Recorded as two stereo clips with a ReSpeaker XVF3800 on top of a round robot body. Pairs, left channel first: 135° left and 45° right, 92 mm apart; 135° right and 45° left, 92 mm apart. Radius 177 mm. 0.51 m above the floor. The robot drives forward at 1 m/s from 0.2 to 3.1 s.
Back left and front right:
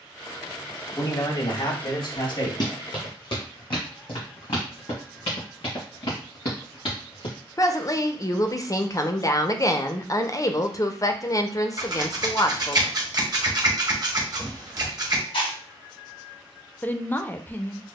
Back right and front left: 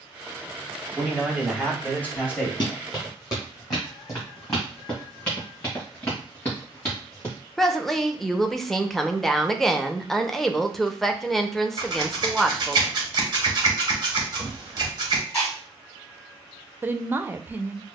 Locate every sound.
1.0 s a man speaking: 105° left, 1.1 m; by 2.5 s 160° left, 2 m
2.6 s running footsteps: straight behind, 0.7 m; by 7.3 s 160° left, 4 m
7.6 s a woman speaking: 140° left, 0.8 m
11.8 s scissors: straight ahead, 1.1 m
15.3 s chewing: 165° left, 2 m
16.8 s a woman speaking: 90° left, 0.6 m